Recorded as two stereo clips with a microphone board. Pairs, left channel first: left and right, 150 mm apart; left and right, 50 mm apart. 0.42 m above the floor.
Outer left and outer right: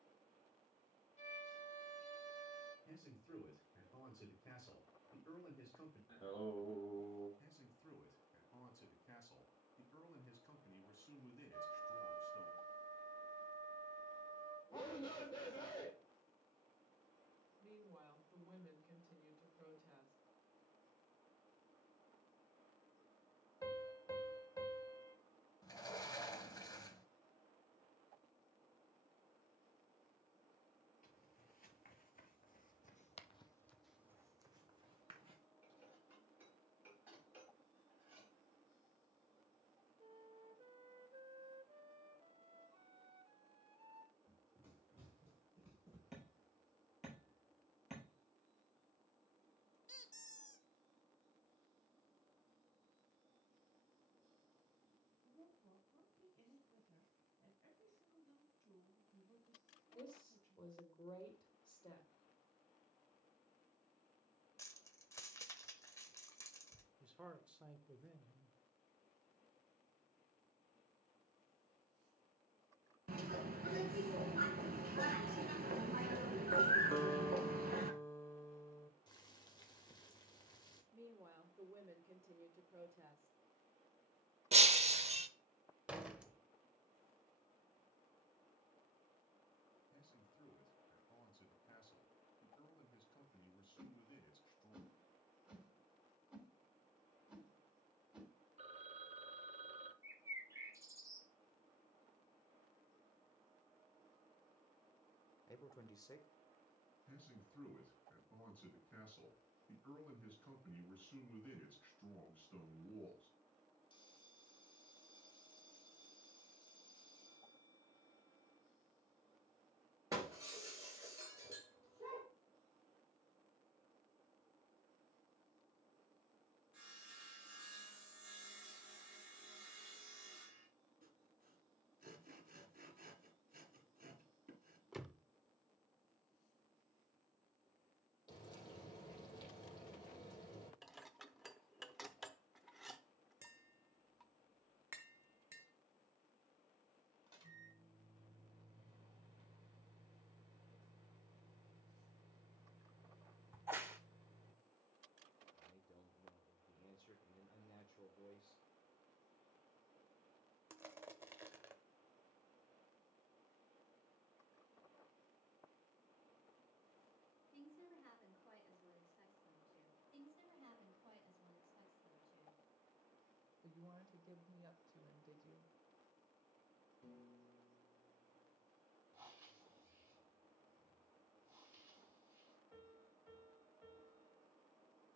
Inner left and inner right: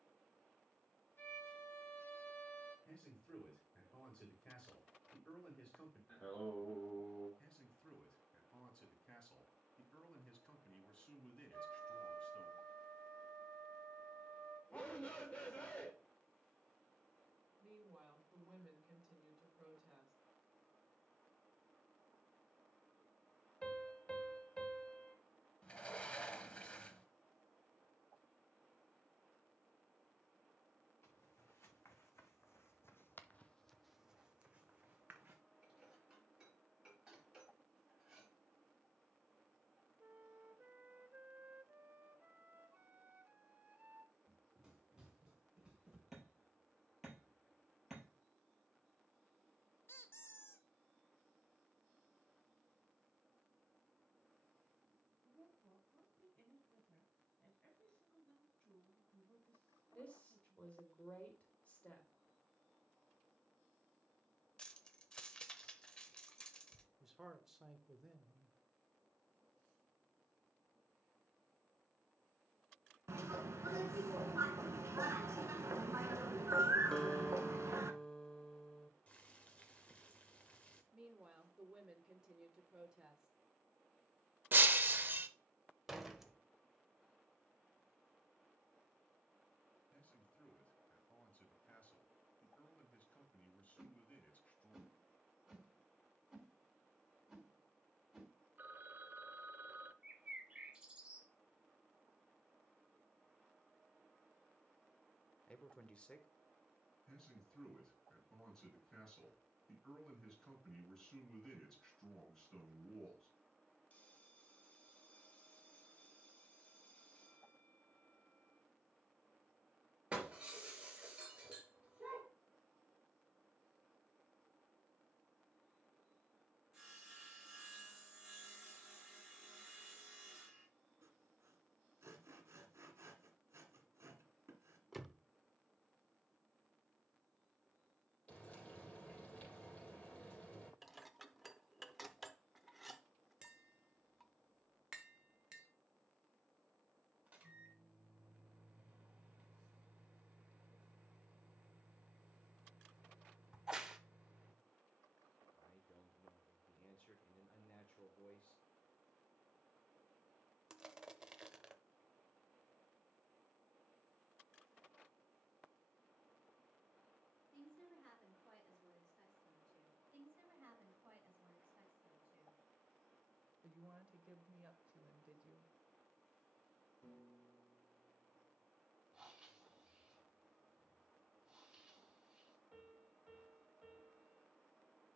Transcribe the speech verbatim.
Passing through it at Hohenzollern Castle, the Earl and his company. Oh. Passing through it at Hohenzollern Castle, the Earl and his company were soon within its strong stone. Meanwhile, the women continued to protest. This was a great step. His heart sank within him. Meanwhile, the women continued to protest. Passing through it at Hohenzollern Castle, the Earl and his company were soon within its strong. April twenty-sixth. Passing through it at Hohenzollern Castle, the Earl and his company were soon within its strong stone walls. In an unnatural voice. Things never happen quite as one expects them to. Things never happen quite as one expects them to. You wanted to give me up to him, did you?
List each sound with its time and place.
1.2 s a violin: 45° left (ahead or behind), 3 m
2.9 s a man speaking: 25° left (ahead or behind), 2 m
6.1 s singing: 25° left (ahead or behind), 4 m
7.4 s a man speaking: 20° left (ahead or behind), 2.5 m
11.5 s a trumpet: 25° left (ahead or behind), 3.5 m
14.7 s a shout: 30° left (ahead or behind), 1.1 m
17.6 s a woman speaking: 15° right (ahead or behind), 3.5 m
23.6 s a piano: 25° left (ahead or behind), 1.5 m
25.6 s a sliding door: 25° left (ahead or behind), 0.7 m
31.0 s footsteps: 65° left (ahead or behind), 2 m; by 35.4 s 40° right (ahead or behind), 1.6 m
35.6 s dishes clattering: 15° right (ahead or behind), 5.5 m
40.0 s a flute: 40° right (ahead or behind), 0.8 m
44.3 s running footsteps: 15° right (ahead or behind), 4.5 m; by 46.0 s 20° right (ahead or behind), 5.5 m
46.1 s hammering: centre (ahead or behind), 5.5 m
49.9 s a squeak: 55° left (ahead or behind), 0.7 m
55.2 s a woman speaking: 20° left (ahead or behind), 6 m
60.0 s a woman speaking: 30° left (ahead or behind), 1.7 m
64.6 s keys jangling: 20° left (ahead or behind), 0.8 m
67.0 s a man speaking: 10° right (ahead or behind), 1.1 m
73.1 s a bird: 80° right, 1.0 m
76.9 s a guitar: 15° left (ahead or behind), 0.6 m
79.1 s boiling: 30° left (ahead or behind), 1.2 m
80.9 s a woman speaking: 20° right (ahead or behind), 1.1 m
84.5 s breaking glass: 45° right (ahead or behind), 0.6 m
85.9 s a door slam: 10° right (ahead or behind), 1.2 m
89.9 s a man speaking: 35° left (ahead or behind), 1.8 m
93.8 s a whoosh: 10° right (ahead or behind), 3.5 m
98.6 s a phone ringing: 45° right (ahead or behind), 0.5 m
100.0 s a bird: 20° right (ahead or behind), 1.5 m
105.5 s a man speaking: 25° left (ahead or behind), 1.0 m
107.1 s a man speaking: 10° left (ahead or behind), 5.5 m
113.9 s a bell: 30° left (ahead or behind), 1.3 m
120.1 s breaking glass: 20° right (ahead or behind), 4 m
126.7 s sawing: 10° right (ahead or behind), 4.5 m
131.0 s sawing: 75° right (ahead or behind), 1.5 m
134.9 s a door slam: 5° right (ahead or behind), 0.6 m
138.3 s frying: 30° left (ahead or behind), 4 m
140.8 s dishes clattering: centre (ahead or behind), 0.6 m
143.4 s tapping: 15° right (ahead or behind), 1.3 m
147.3 s a microwave: 30° right (ahead or behind), 2.5 m
153.5 s a crack: 15° right (ahead or behind), 0.9 m
155.6 s a man speaking: 30° left (ahead or behind), 0.9 m
160.7 s crushing: 15° right (ahead or behind), 0.7 m
167.5 s a woman speaking: 10° left (ahead or behind), 6.5 m
170.1 s a woman speaking: 35° right (ahead or behind), 3 m
173.6 s a woman speaking: 30° right (ahead or behind), 1.2 m
177.0 s a piano: 45° left (ahead or behind), 1.6 m
179.1 s breathing: 15° right (ahead or behind), 4 m
182.7 s a piano: 15° right (ahead or behind), 2 m